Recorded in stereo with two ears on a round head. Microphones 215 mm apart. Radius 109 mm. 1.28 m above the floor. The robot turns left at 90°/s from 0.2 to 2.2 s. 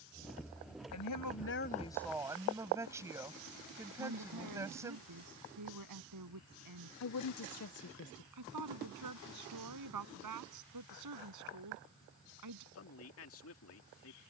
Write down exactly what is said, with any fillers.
and him of Nerli's law, and him of Vecchio, contented with their sympathies. They were at their wits' end. I wouldn't distress you, Christy. I thought of the dreadful story about the bats that the servants told. I Suddenly and swiftly, they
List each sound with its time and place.
0.9 s a woman speaking: 105° left; by 5.0 s 10° right
4.0 s a woman speaking: 85° right
7.0 s a woman speaking: 65° left (ahead or behind)
8.3 s a woman speaking: 80° right
12.7 s a man speaking: 60° left (ahead or behind)